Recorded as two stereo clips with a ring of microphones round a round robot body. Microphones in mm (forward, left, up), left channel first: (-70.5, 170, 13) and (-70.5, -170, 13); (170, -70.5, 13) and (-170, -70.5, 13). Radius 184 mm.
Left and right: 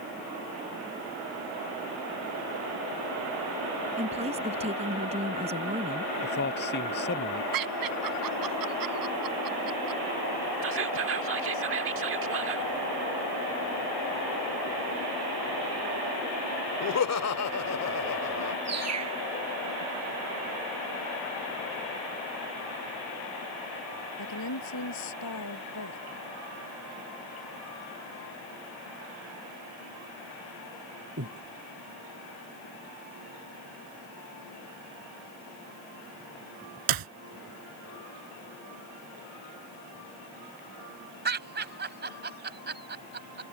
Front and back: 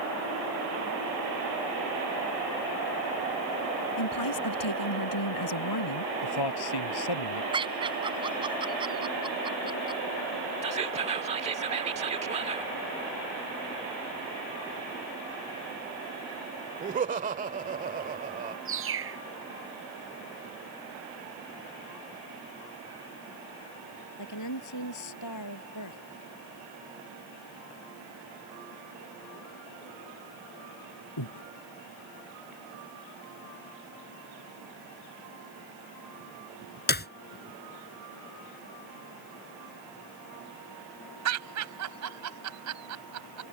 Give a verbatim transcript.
In place of taking her dream as a warning, the thought seemed suddenly. Like an unseen star of birth.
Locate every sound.
4.0 s a woman speaking: 15° right
6.2 s a man speaking: 25° left
7.5 s laughter: 105° right
10.6 s whispering: 120° right
16.8 s laughter: 115° left
18.6 s a bird: 130° right
24.2 s a woman speaking: 45° left
31.2 s breathing: 30° right
36.9 s a clap: 60° right
41.2 s laughter: 145° right